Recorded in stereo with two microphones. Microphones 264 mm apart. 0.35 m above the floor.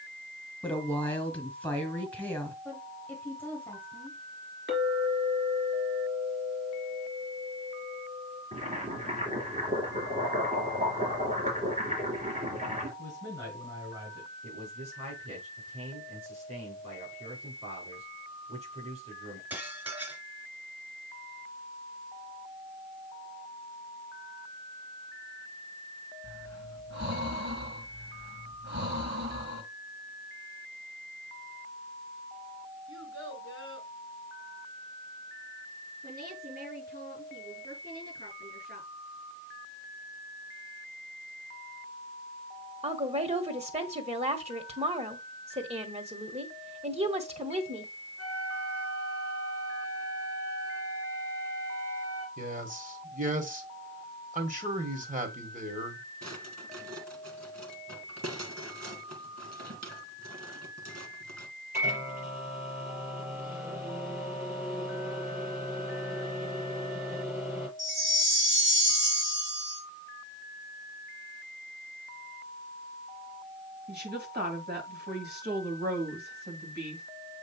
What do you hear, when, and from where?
0.6 s a woman speaking: 5° left (ahead or behind), 2 m
2.6 s a woman speaking: 10° left (ahead or behind), 1.9 m
4.7 s a clink: 45° right (ahead or behind), 3 m
8.5 s boiling: 30° right (ahead or behind), 3 m
13.0 s a man speaking: 15° right (ahead or behind), 3.5 m
14.4 s a man speaking: 25° right (ahead or behind), 5.5 m
19.5 s dishes clattering: 5° right (ahead or behind), 2.5 m
26.2 s breathing: 45° right (ahead or behind), 2 m
32.9 s a child speaking: 55° right (ahead or behind), 3 m
36.0 s a woman speaking: 35° right (ahead or behind), 5.5 m
42.8 s a woman speaking: 25° right (ahead or behind), 1.6 m
48.2 s a flute: 65° right (ahead or behind), 2 m
52.4 s a man speaking: 30° right (ahead or behind), 1.7 m
56.2 s a drawer: 75° right (ahead or behind), 1.4 m
61.7 s a microwave: 10° right (ahead or behind), 6 m
67.8 s a chime: 45° right (ahead or behind), 3 m
73.9 s a woman speaking: 40° right (ahead or behind), 2.5 m